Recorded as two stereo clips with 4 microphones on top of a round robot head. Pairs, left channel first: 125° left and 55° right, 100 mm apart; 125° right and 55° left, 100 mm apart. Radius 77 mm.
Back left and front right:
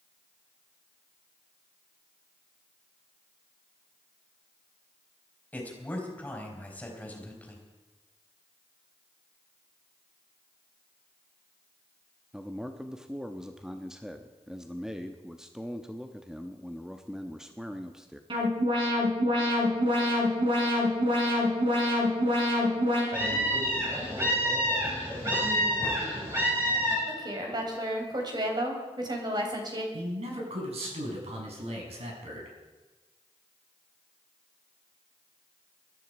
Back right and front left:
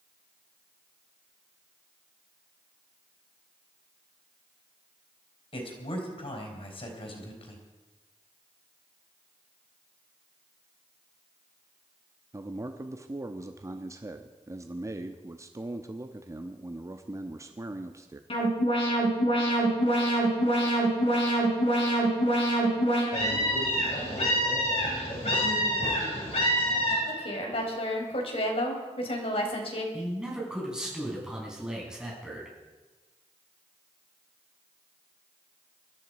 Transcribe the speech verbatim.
It's worth trying, I said resolutely. Now the mark of the floor was upon his head, as the maid, who had stolen to look at him when the rough men were swearing upstairs. Look here, Bachelor Corchuelo, returned the licentiate. He never could have stood upon his legs, that bird.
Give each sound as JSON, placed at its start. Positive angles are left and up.
{"t": 5.5, "sound": "a man speaking", "azimuth_deg": -155, "distance_m": 3.5}
{"t": 12.3, "sound": "a man speaking", "azimuth_deg": 25, "distance_m": 1.0}
{"t": 18.3, "sound": "an alarm", "azimuth_deg": -90, "distance_m": 5.0}
{"t": 23.1, "sound": "a scream", "azimuth_deg": -115, "distance_m": 4.5}
{"t": 27.1, "sound": "a woman speaking", "azimuth_deg": -100, "distance_m": 3.5}
{"t": 29.9, "sound": "a man speaking", "azimuth_deg": -30, "distance_m": 5.0}